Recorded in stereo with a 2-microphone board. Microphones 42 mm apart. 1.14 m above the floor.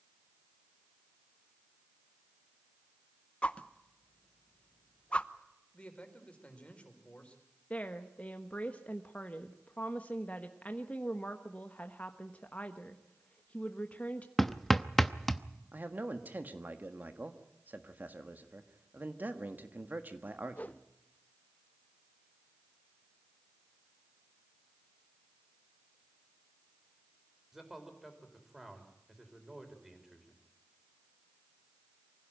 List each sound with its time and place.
3.4 s a whoosh: 25° left (ahead or behind), 0.9 m
5.7 s a man speaking: 30° left (ahead or behind), 4.5 m
7.7 s a woman speaking: 35° left (ahead or behind), 1.2 m
14.4 s hammering: 5° left (ahead or behind), 0.8 m
15.7 s a man speaking: 45° right (ahead or behind), 1.5 m
20.6 s a whoosh: 40° left (ahead or behind), 0.6 m
27.5 s a man speaking: 5° right (ahead or behind), 5 m